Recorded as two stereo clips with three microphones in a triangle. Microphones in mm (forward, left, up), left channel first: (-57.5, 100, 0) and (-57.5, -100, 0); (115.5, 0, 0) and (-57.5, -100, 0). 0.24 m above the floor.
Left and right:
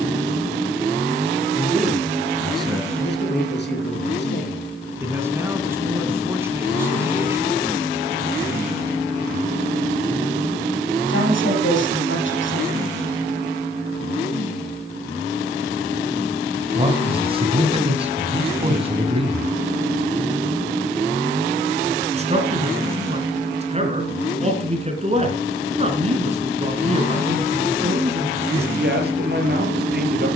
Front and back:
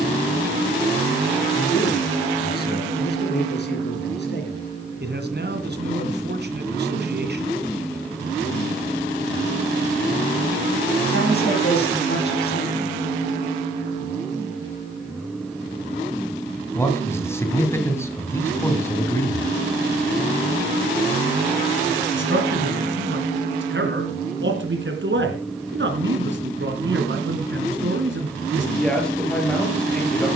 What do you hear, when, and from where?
1.5 s a man speaking: straight ahead, 3 m
3.0 s a man speaking: 60° left, 4 m
5.0 s a man speaking: 165° right, 2 m
11.1 s a woman speaking: 65° left, 7 m
16.8 s a man speaking: 40° right, 1.9 m
22.1 s a man speaking: 145° right, 3 m
28.8 s a man speaking: 55° right, 4 m